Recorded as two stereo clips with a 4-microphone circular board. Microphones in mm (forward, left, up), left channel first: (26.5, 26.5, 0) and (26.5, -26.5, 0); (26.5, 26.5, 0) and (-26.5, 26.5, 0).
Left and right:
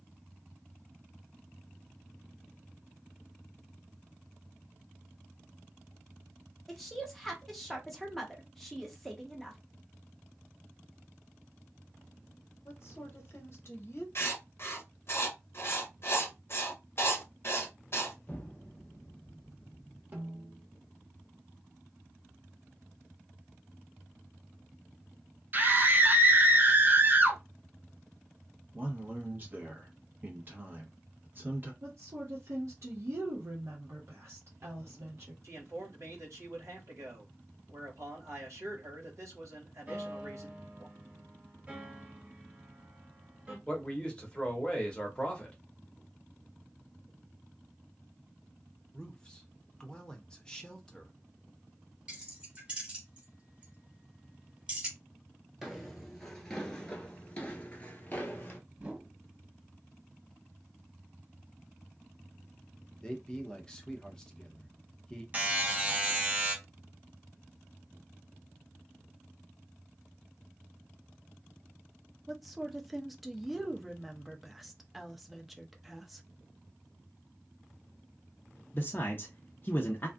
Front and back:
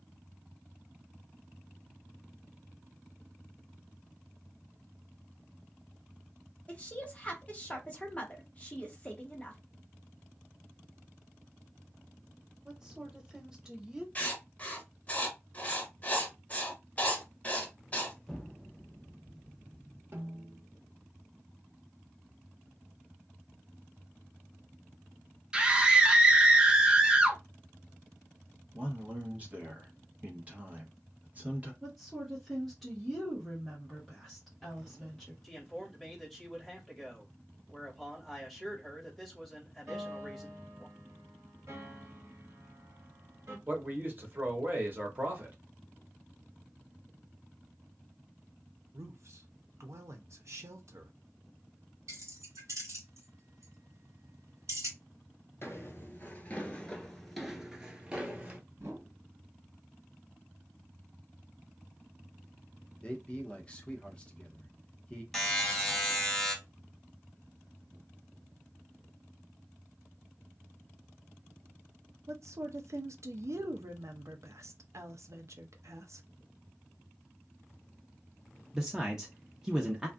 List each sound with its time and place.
6.7 s a woman speaking: 5° left, 0.8 m
12.7 s a woman speaking: 105° left, 0.9 m
14.2 s writing: 60° left, 0.7 m
18.3 s an explosion: 75° left, 0.5 m
20.1 s a snare drum: 135° right, 1.5 m
25.5 s a scream: 115° right, 0.5 m
28.7 s a man speaking: 130° right, 1.0 m
31.8 s a woman speaking: 85° right, 1.1 m
35.4 s a man speaking: 90° right, 1.5 m
39.9 s a piano: 155° right, 1.5 m
43.7 s a man speaking: 145° left, 1.0 m
48.9 s a man speaking: 160° left, 0.8 m
52.1 s keys jangling: 160° right, 1.0 m
55.6 s footsteps: 10° right, 1.2 m; by 58.6 s 135° left, 1.2 m
58.8 s a whoosh: 150° right, 1.5 m
63.0 s a man speaking: 35° left, 0.6 m
65.3 s a buzzer: 75° right, 0.9 m
72.3 s a woman speaking: straight behind, 0.5 m
78.7 s a man speaking: 105° left, 0.5 m